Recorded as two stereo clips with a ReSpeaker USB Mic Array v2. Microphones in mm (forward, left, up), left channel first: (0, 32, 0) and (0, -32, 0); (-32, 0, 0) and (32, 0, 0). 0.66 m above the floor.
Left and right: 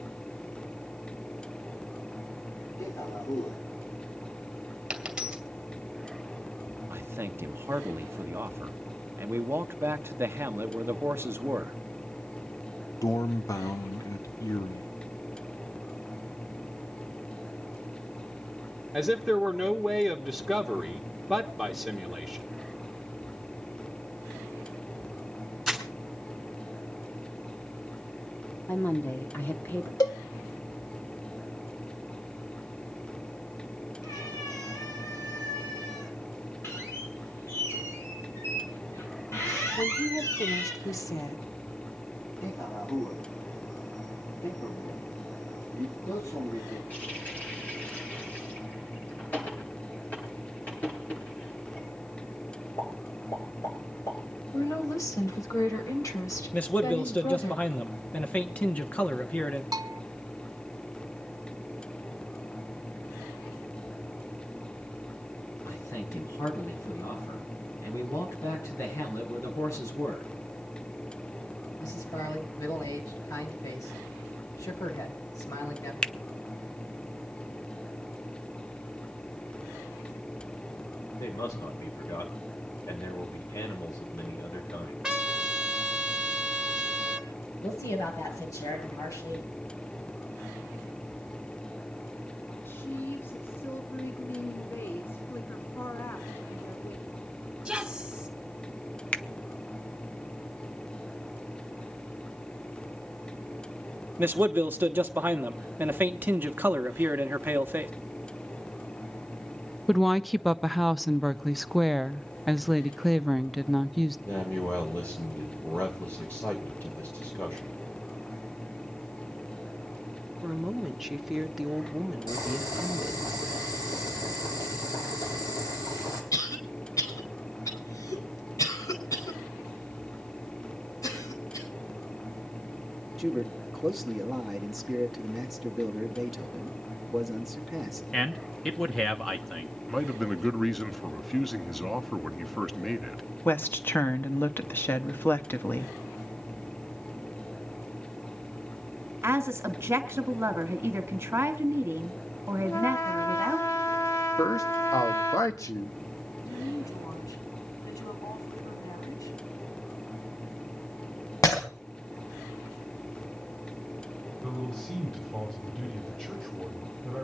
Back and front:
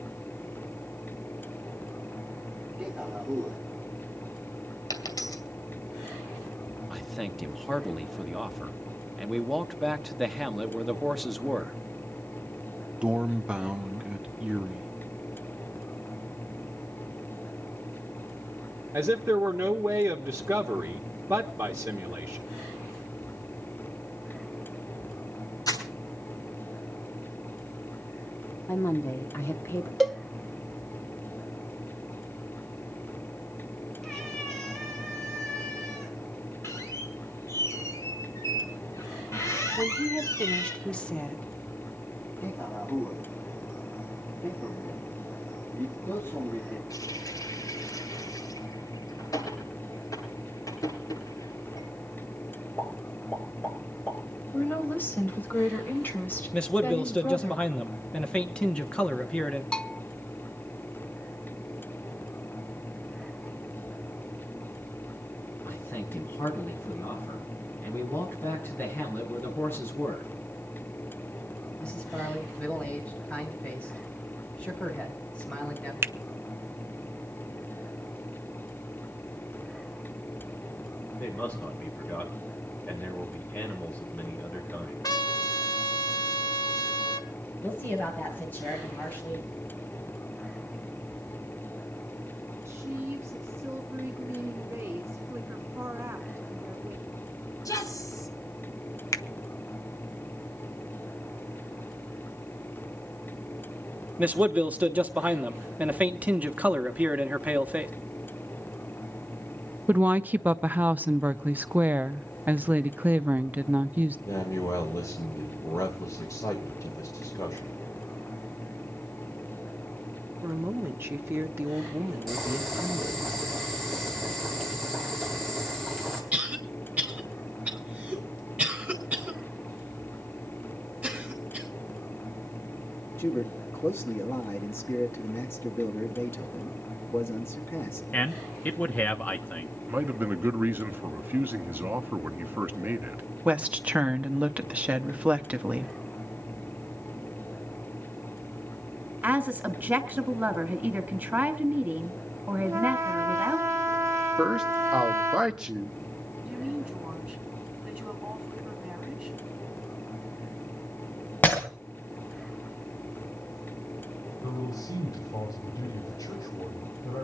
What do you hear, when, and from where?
2.8 s a man speaking: 70° left, 2.0 m
4.9 s a dropped coin: 170° right, 2.5 m
6.9 s a man speaking: 90° right, 0.9 m
13.0 s a man speaking: 70° left, 1.1 m
18.9 s a man speaking: straight ahead, 1.2 m
25.7 s crumpling: 175° left, 6 m
28.7 s a woman speaking: 140° left, 1.4 m
30.0 s a cowbell: 90° left, 1.6 m
34.0 s a cat meowing: 95° left, 4.5 m
36.6 s a squeak: 135° left, 4.5 m
39.7 s a woman speaking: 110° left, 1.5 m
42.4 s a man speaking: 130° left, 3 m
46.9 s a running tap: 155° left, 8 m
52.8 s a pop: 115° left, 6.5 m
54.5 s a woman speaking: 120° left, 3 m
56.5 s a man speaking: 125° left, 1.2 m
59.7 s a bell: 105° right, 0.8 m
65.7 s a man speaking: 125° left, 6.5 m
71.8 s a man speaking: 110° left, 4.5 m
76.0 s a finger snap: 25° left, 0.6 m
81.2 s a man speaking: 115° left, 3 m
85.0 s a trumpet: 170° right, 1.3 m
87.6 s a woman speaking: 120° left, 9.5 m
92.7 s a woman speaking: 50° left, 2 m
97.7 s a woman speaking: 170° right, 2.5 m
99.1 s a finger snap: 160° left, 0.7 m
104.2 s a man speaking: 50° right, 1.1 m
109.9 s a woman speaking: straight ahead, 0.5 m
114.3 s a man speaking: 155° left, 2.5 m
120.4 s a woman speaking: 5° right, 1.0 m
122.3 s boiling: 90° left, 4.5 m
126.3 s a cough: 70° left, 4 m
133.2 s a man speaking: 175° right, 1.4 m
138.1 s a man speaking: 165° left, 0.9 m
139.9 s a man speaking: 5° left, 0.8 m
143.4 s a woman speaking: 55° left, 1.0 m
149.2 s a woman speaking: 50° right, 1.7 m
152.6 s a trumpet: 45° left, 0.9 m
154.4 s a man speaking: 75° left, 1.3 m
156.4 s a woman speaking: 75° left, 5 m
161.4 s breaking glass: 120° left, 3 m
164.4 s a man speaking: 170° left, 4 m